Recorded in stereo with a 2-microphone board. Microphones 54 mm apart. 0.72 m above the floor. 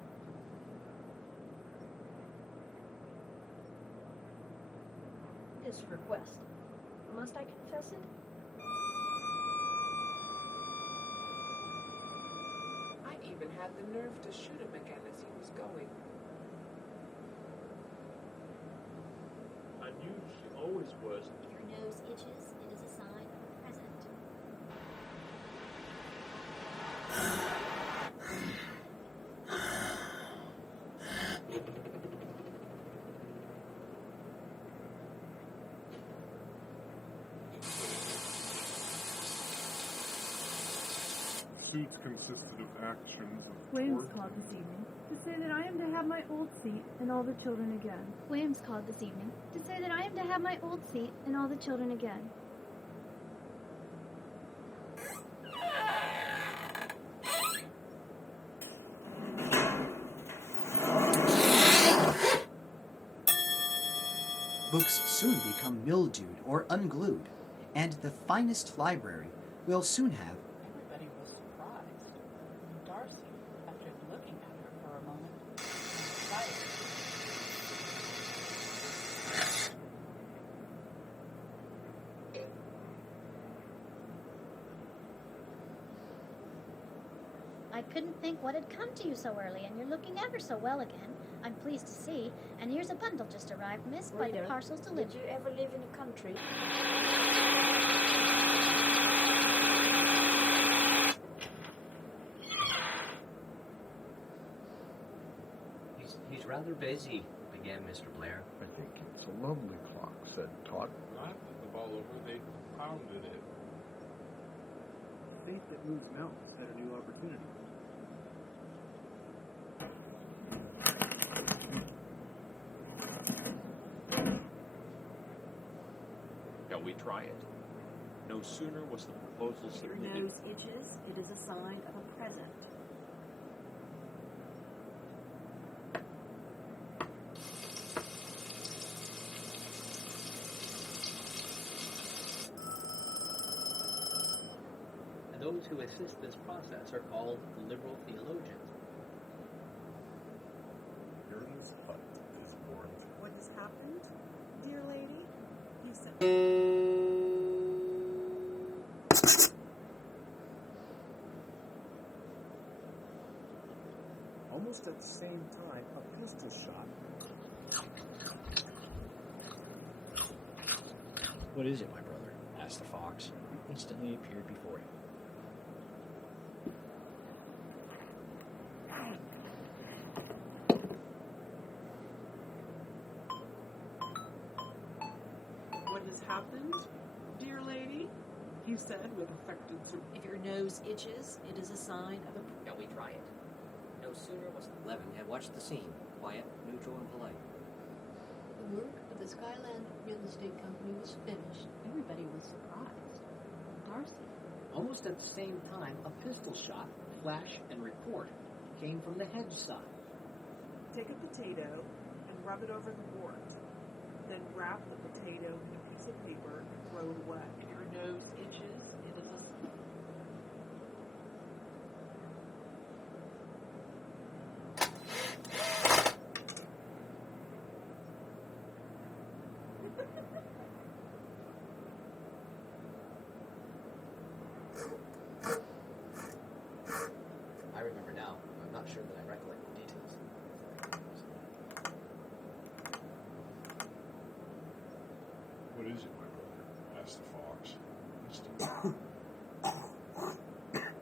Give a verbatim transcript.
This request. Must I confess it? I even had the nerve to shoot him again as he was going. I knew she always was. If your nose itches, it is a sign of a present. Suits consisted of actions of Williams called this evening to say that I am to have my old seat and all the children again. Williams called this evening to say that I am to have my old seat and all the children again. Books soon become mildewed or unglued, and the finest library will soon have I couldn't think what had come to you so early, and you're looking ever so well again. I'm pleased to see. And here's a bundle just arrived, miss, by the parcels delivered. Did you ever live in the country? He's, he's rather busy, began Mister Blair. I think it's a lovely clock, said Todd. Not the ball over, they pounded it. Faith that moves mountains had a new opportunity. Shall we try it? No sooner was the proposal submitted. If your nose itches, it is a sign of a present. Those who assist this process are called liberal theologians. Here's what is born. What has happened, dear lady? You said. Almost at the same time, a pistol shot. What is it, my brother? Asked the fox, who instantly appeared before him. Happened, dear lady, he said with affected surprise. If your nose itches, it is a sign of a... Shall we try it? No sooner was... Levin had watched the scene, quiet, neutral, and polite. The work of the Skyland Real Estate Company was finished. Everybody was surprised. Darcy. Almost at the same time, a pistol shot, flash, and report came from the hedge side. Take a potato and rub it over the wart. Then wrap the potato in a piece of paper and throw it away. If your nose itches, it is a... I remember now. I'm not sure that I recollect the details. What is it, my brother? Asked the fox.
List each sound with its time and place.
5.5 s a woman speaking: 20° left (ahead or behind), 3 m
8.6 s a violin: 45° left (ahead or behind), 1.4 m
13.0 s a woman speaking: 5° left (ahead or behind), 2.5 m
19.8 s a man speaking: 15° left (ahead or behind), 1.8 m
21.4 s a woman speaking: 5° right (ahead or behind), 3 m
24.7 s a bird: 15° left (ahead or behind), 1.1 m
27.1 s a gasp: centre (ahead or behind), 1.8 m
31.5 s cutlery clinking: 15° right (ahead or behind), 1.8 m
37.6 s frying: 10° left (ahead or behind), 2 m
41.5 s a man speaking: 35° left (ahead or behind), 0.8 m
43.7 s a woman speaking: 30° left (ahead or behind), 0.7 m
48.3 s a woman speaking: 15° left (ahead or behind), 0.6 m
55.0 s a squeak: centre (ahead or behind), 1.3 m
58.6 s a sliding door: 50° left (ahead or behind), 0.9 m
61.1 s a zipper: 5° left (ahead or behind), 1.6 m
63.3 s a bell: centre (ahead or behind), 0.6 m
64.7 s a man speaking: 10° right (ahead or behind), 1.0 m
70.6 s a woman speaking: 10° left (ahead or behind), 3.5 m
75.6 s a buzzer: 10° right (ahead or behind), 1.6 m
82.3 s a cowbell: 15° left (ahead or behind), 2.0 m
87.7 s a woman speaking: 10° left (ahead or behind), 0.7 m
94.1 s a woman speaking: 10° right (ahead or behind), 2.5 m
96.4 s a hair dryer: 25° right (ahead or behind), 0.7 m
101.2 s a squeak: 20° right (ahead or behind), 1.7 m
106.0 s a man speaking: centre (ahead or behind), 3.5 m
108.6 s a man speaking: 25° left (ahead or behind), 0.7 m
111.1 s a man speaking: 20° left (ahead or behind), 3 m
115.3 s a man speaking: 40° left (ahead or behind), 1.1 m
119.8 s a cupboard door: 35° left (ahead or behind), 0.6 m
126.7 s a man speaking: 15° left (ahead or behind), 0.9 m
129.7 s a woman speaking: 35° left (ahead or behind), 1.5 m
135.9 s chopping: 20° left (ahead or behind), 1.5 m
137.3 s frying: 10° left (ahead or behind), 3 m
142.6 s a phone ringing: 80° left, 0.5 m
145.3 s a man speaking: 15° right (ahead or behind), 2 m
151.3 s a man speaking: 50° left (ahead or behind), 1.5 m
153.2 s a woman speaking: 50° left (ahead or behind), 1.0 m
156.2 s a guitar: 10° right (ahead or behind), 1.8 m
159.1 s writing: 70° left (ahead or behind), 0.5 m
164.5 s a man speaking: 55° right (ahead or behind), 0.7 m
167.2 s chewing: 20° left (ahead or behind), 3 m
171.6 s a man speaking: 5° left (ahead or behind), 0.6 m
176.7 s a zipper: 30° left (ahead or behind), 1.0 m
183.3 s a ringtone: 25° left (ahead or behind), 3 m
185.9 s a woman speaking: 20° left (ahead or behind), 1.6 m
190.1 s a woman speaking: 5° right (ahead or behind), 1.8 m
192.7 s a man speaking: 5° left (ahead or behind), 2 m
194.8 s a man speaking: 5° left (ahead or behind), 1.6 m
198.6 s a woman speaking: 10° right (ahead or behind), 1.8 m
201.8 s a woman speaking: 15° left (ahead or behind), 0.9 m
204.7 s a man speaking: 20° left (ahead or behind), 1.7 m
210.9 s a woman speaking: 45° left (ahead or behind), 1.1 m
217.6 s a woman speaking: 25° left (ahead or behind), 3 m
219.6 s a whoosh: 20° right (ahead or behind), 1.7 m
224.8 s a drill: 10° left (ahead or behind), 2.5 m
226.3 s a dropped coin: 55° left (ahead or behind), 1.2 m
229.8 s a giggle: 35° right (ahead or behind), 1.1 m
234.7 s sawing: 5° right (ahead or behind), 3 m
237.7 s a man speaking: 5° right (ahead or behind), 2.5 m
240.8 s tapping: 30° left (ahead or behind), 0.9 m
245.7 s a man speaking: 10° right (ahead or behind), 2.5 m
248.6 s throat clearing: 55° left (ahead or behind), 0.8 m